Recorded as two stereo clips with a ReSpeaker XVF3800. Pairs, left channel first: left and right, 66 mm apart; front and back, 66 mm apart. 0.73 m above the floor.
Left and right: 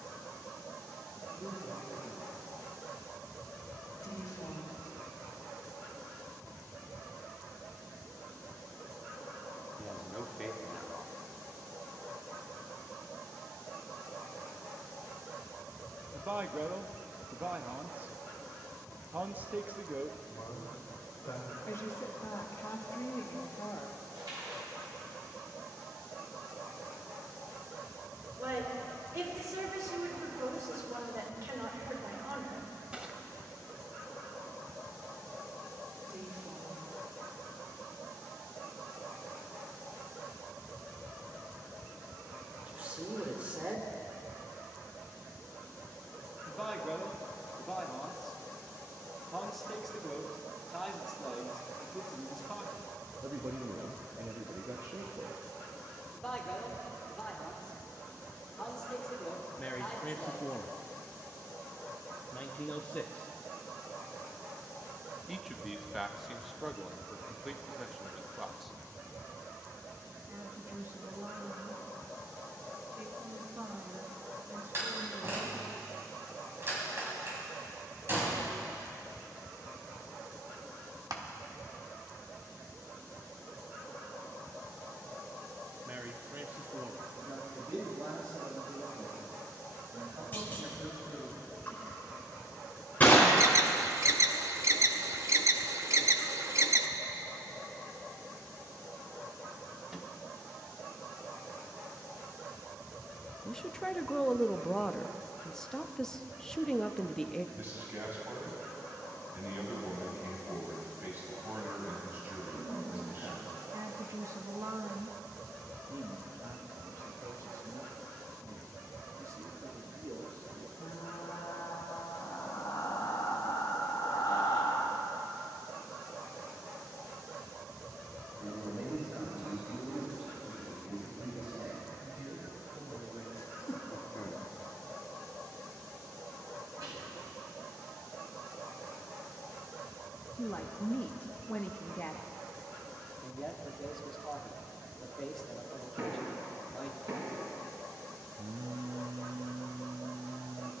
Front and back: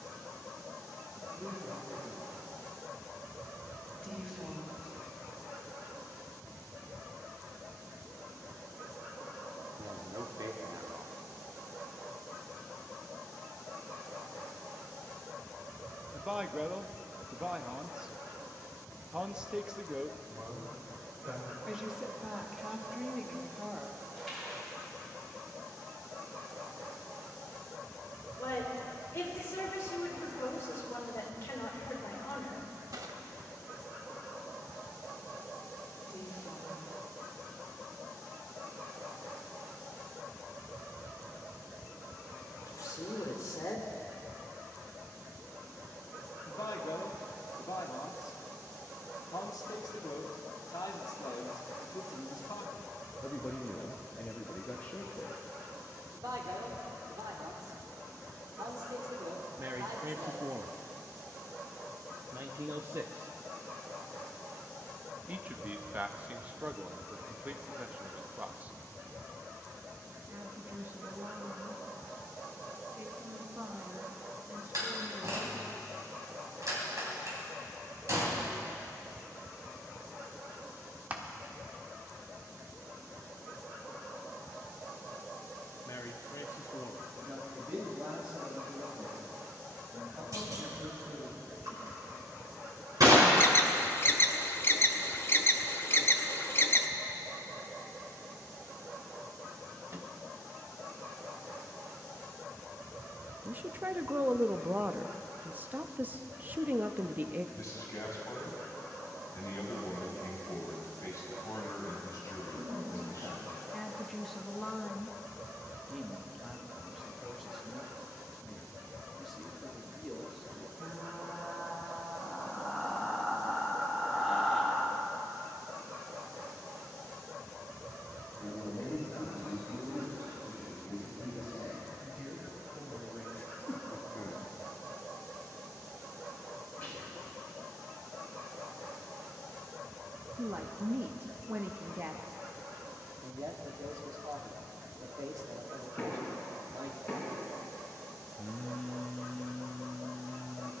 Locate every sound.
1.1 s a man speaking: 125° right, 5.5 m
4.0 s a woman speaking: 110° left, 3.5 m
9.8 s a man speaking: 175° right, 1.2 m
16.1 s a man speaking: 115° right, 0.6 m
20.3 s a man speaking: 125° left, 3 m
21.7 s a woman speaking: 105° left, 1.4 m
24.1 s a splash: 90° right, 5.5 m
28.4 s a woman speaking: 50° right, 2.5 m
32.9 s crushing: 165° right, 1.1 m
36.1 s a woman speaking: 40° right, 2.5 m
42.6 s a man speaking: 30° right, 2.5 m
46.5 s a man speaking: straight ahead, 1.4 m
53.2 s a man speaking: 55° right, 0.7 m
56.1 s a man speaking: 170° left, 2 m
59.6 s a man speaking: 150° left, 0.5 m
65.3 s a man speaking: 175° right, 0.6 m
70.3 s a woman speaking: 135° right, 1.2 m
74.7 s a door slam: 145° right, 4 m
81.1 s crushing: 115° right, 1.3 m
85.8 s a man speaking: 30° right, 1.0 m
87.2 s a man speaking: 115° right, 5.5 m
90.3 s a clunk: 150° left, 2 m
91.7 s crushing: 155° left, 4.5 m
93.4 s an alarm: 50° right, 0.7 m
99.9 s a microwave: 170° right, 0.9 m
103.5 s a woman speaking: 160° left, 0.5 m
107.5 s a man speaking: 40° right, 4 m
112.4 s a man speaking: 160° right, 4.5 m
113.7 s a woman speaking: 85° right, 0.9 m
115.9 s a man speaking: 90° right, 1.2 m
120.8 s frying: 100° left, 2 m
128.4 s a man speaking: 50° right, 3.5 m
132.0 s a man speaking: 95° right, 4 m
133.4 s laughter: 50° left, 1.4 m
136.8 s whispering: 65° right, 3.5 m
140.4 s a woman speaking: 145° left, 0.6 m
143.2 s a man speaking: 175° left, 1.6 m
146.0 s knocking: 70° right, 5.5 m
148.4 s singing: 75° right, 0.9 m